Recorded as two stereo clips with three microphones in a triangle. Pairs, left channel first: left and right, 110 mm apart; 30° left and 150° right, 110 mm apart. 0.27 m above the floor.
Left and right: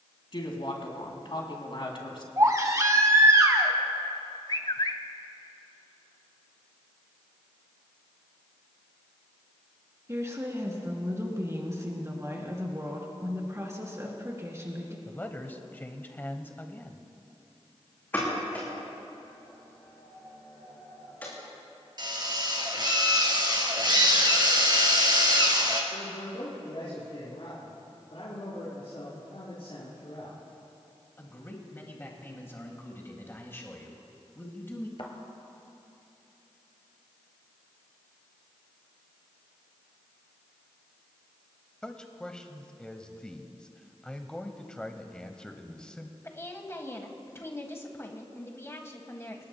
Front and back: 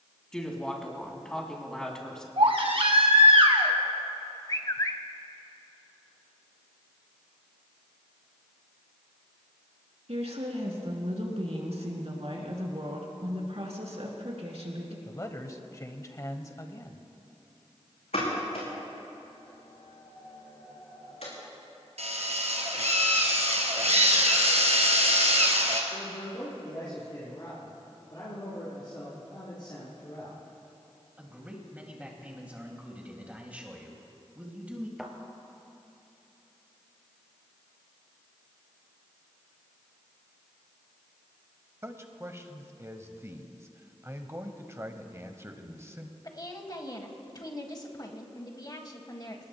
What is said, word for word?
Judith walked along, talking aloud to herself. Fiercely has the little being seen the light of the world when the process of purgation began. The letters change hands again. Both of you guys are getting rotten, but I went over it myself and found it sound throughout. A great many back payments are included in it, I assure you. Will you do me... Such questions as these, I am going to try to answer in the simple... But Anne and Diana, between their disappointment and the reaction from their...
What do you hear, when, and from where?
0.3 s a woman speaking: 110° left, 2.5 m
2.4 s a baby crying: 145° right, 1.6 m
4.5 s a bird: 70° left, 0.9 m
10.1 s a woman speaking: 150° right, 3 m
15.1 s a man speaking: 40° left, 1.1 m
18.1 s a pop: 20° left, 7 m
22.0 s a drill: 140° right, 2 m
25.9 s a man speaking: 70° left, 4 m
31.2 s a man speaking: 145° left, 1.8 m
35.0 s a thud: 125° left, 2.5 m
41.8 s a man speaking: 170° left, 1.1 m
46.2 s a woman speaking: 40° left, 1.8 m